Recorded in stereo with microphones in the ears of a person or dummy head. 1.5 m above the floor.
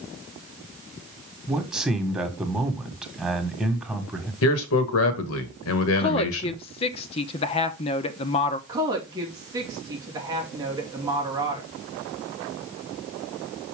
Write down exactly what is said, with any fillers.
What seemed at the moment an incomprehensible... Here spoke rapidly and with animation. Kullet gives sixty to the half note at the moder... Kullet gives sixty to the half note at the moderato.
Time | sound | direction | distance
1.5 | a man speaking | 5° right (ahead or behind) | 1.4 m
4.4 | a man speaking | 75° left (ahead or behind) | 1.6 m
6.0 | a woman speaking | 30° left (ahead or behind) | 0.9 m
8.7 | a woman speaking | 20° right (ahead or behind) | 2.5 m